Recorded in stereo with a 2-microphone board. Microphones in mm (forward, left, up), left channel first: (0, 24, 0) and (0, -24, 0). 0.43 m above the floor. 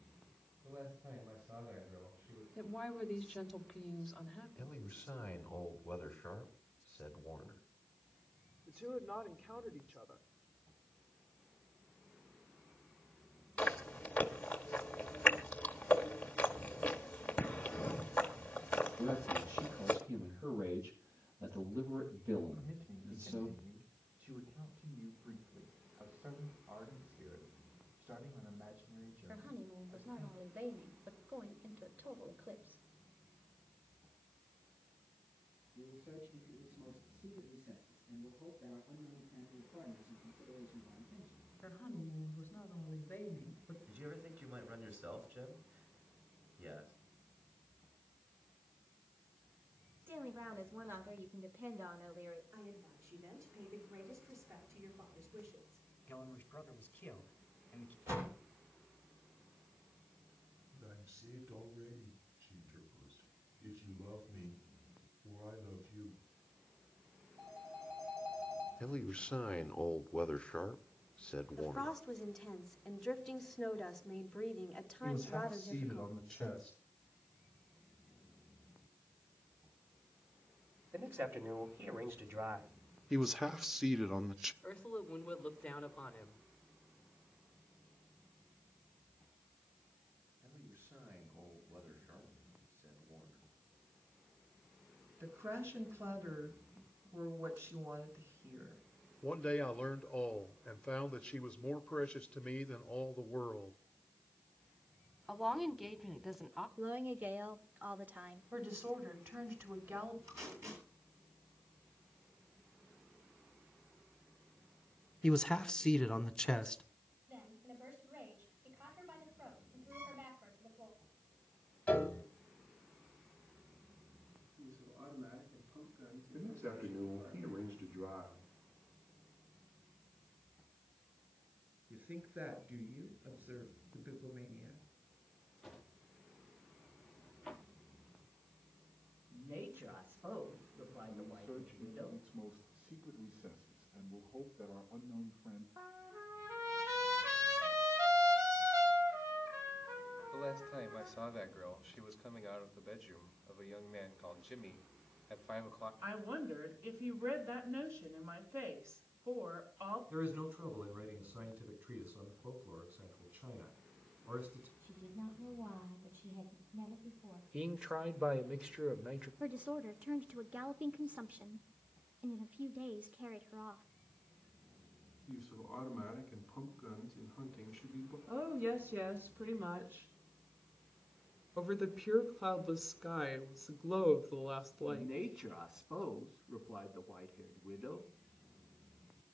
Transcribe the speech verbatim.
The last time I saw that girl, she was... Yet why were these gentle beings unhappy? Ellie was sighing, old Weather Sharp, said Warner. The two had not encountered each other. Refuge, she called him in her rage a deliberate villain. And so she would count to you briefly how Starling's ardent spirit, starting on imaginary journey. Her honeymoon was not only waning, but going into a total eclipse. We will search into its most secret recesses, and will hope that our unknown plan will pardon us in consideration of our intentions. Her honeymoon was not only waning, but... Did you ever think you might run yourself, Jim? Yes. Stanley Brown is one author you can depend on, O'Leary. I advise you then to pay the greatest respect to your father's wishes. Gilmore's brother was killed, and... I have said already, she interposed. If you love me, or I love you. Ellie was sighing, old Weather Sharp, said Warner. The frost was intense, and drifting snow dust made breathing at times rather difficult. He was half seated on the chest. The next afternoon, he arranged to drive. He was half seated on the ch- Ursula Winwood looked down upon him. Ellie was sighing, old Weather Sharp, said Warner. The crash and clatter were what she wanted to hear. One day I learned all and found that she was more precious to me than all the world. A long engagement doesn't... Blowing a gale all the time. Her disorder turned to a gallop. He was half seated on the chest. Then, in a burst of rage, he caught her by the throat and threw her backward to the floor. Use of automatic and pump guns. The next afternoon, he arranged to drive. You think that, do you? Observed the bibliomaniac. Nature, I suppose, replied the wife. Search into its most secret recesses, and will hope that our unknown friend... The last time I saw that girl, she was coming out of the bedroom of a young man called Jimmy at five o'clock. I wondered if he read that notion in my face, for all... There is no trouble in writing a scientific treatise on the folklore of Central China. Or is it... She did not know why, but she had never before. Being tried by a mixture of nitric... Her disorder turned to a galloping consumption, and in a few days carried her off. Use of automatic and pump guns in hunting should be... Oh, yes, yes, pretty much. Over the pure cloudless sky was the glow of the last light. Nature, I suppose, replied the white-haired widow.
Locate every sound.
0.6 s a man speaking: 55° right (ahead or behind), 7 m
2.5 s a woman speaking: centre (ahead or behind), 2 m
4.6 s a man speaking: 25° left (ahead or behind), 4 m
8.7 s a woman speaking: 15° right (ahead or behind), 1.0 m
13.6 s chewing: 25° left (ahead or behind), 1.7 m
19.0 s a man speaking: 60° right (ahead or behind), 9.5 m
22.5 s a man speaking: 35° right (ahead or behind), 2.5 m
29.3 s a woman speaking: 40° right (ahead or behind), 2.0 m
35.8 s a man speaking: 25° right (ahead or behind), 7.5 m
41.6 s a woman speaking: 35° left (ahead or behind), 5.5 m
43.9 s a man speaking: 50° right (ahead or behind), 4.5 m
50.1 s a woman speaking: 55° right (ahead or behind), 4 m
52.5 s a woman speaking: 75° right (ahead or behind), 8 m
56.1 s a man speaking: 30° left (ahead or behind), 3.5 m
58.1 s a door slam: 70° right (ahead or behind), 6.5 m
60.7 s a man speaking: 70° right (ahead or behind), 6.5 m
67.4 s a phone ringing: 75° right (ahead or behind), 9 m
68.8 s a man speaking: 20° left (ahead or behind), 0.7 m
71.6 s a woman speaking: 10° left (ahead or behind), 2.5 m
75.0 s a man speaking: 10° left (ahead or behind), 3 m
80.9 s a man speaking: 55° right (ahead or behind), 2.5 m
83.1 s a man speaking: 5° right (ahead or behind), 0.7 m
84.6 s a man speaking: 20° left (ahead or behind), 1.8 m
90.4 s a man speaking: 60° right (ahead or behind), 6.5 m
95.2 s a woman speaking: 65° right (ahead or behind), 5.5 m
99.2 s a man speaking: 15° left (ahead or behind), 0.8 m
105.3 s a woman speaking: 5° right (ahead or behind), 1.1 m
106.8 s a woman speaking: 35° right (ahead or behind), 1.0 m
108.5 s a woman speaking: 50° right (ahead or behind), 3.5 m
110.3 s tape being pulled: 80° right, 9 m
115.2 s a man speaking: 15° left (ahead or behind), 0.9 m
117.3 s a woman speaking: 55° right (ahead or behind), 9 m
119.9 s a violin: 50° right (ahead or behind), 1.7 m
121.9 s a piano: 30° left (ahead or behind), 3 m
124.6 s a man speaking: 80° right, 9.5 m
126.3 s a man speaking: 75° right (ahead or behind), 4 m
131.9 s a woman speaking: 40° right (ahead or behind), 7 m
135.6 s a drawer: 5° left (ahead or behind), 3 m
139.3 s a man speaking: 45° right (ahead or behind), 6 m
141.1 s a man speaking: 25° right (ahead or behind), 2 m
145.8 s a trumpet: 80° right, 6.5 m
150.3 s a man speaking: centre (ahead or behind), 1.6 m
156.0 s a woman speaking: 75° right (ahead or behind), 4.5 m
160.1 s a man speaking: 45° right (ahead or behind), 5 m
164.8 s a woman speaking: 45° right (ahead or behind), 10 m
167.5 s a man speaking: 20° right (ahead or behind), 1.1 m
169.4 s a woman speaking: 30° right (ahead or behind), 0.8 m
175.3 s a man speaking: 5° left (ahead or behind), 4 m
178.3 s a woman speaking: 45° right (ahead or behind), 4 m
181.6 s a woman speaking: 5° right (ahead or behind), 1.5 m
184.9 s a man speaking: 10° right (ahead or behind), 3.5 m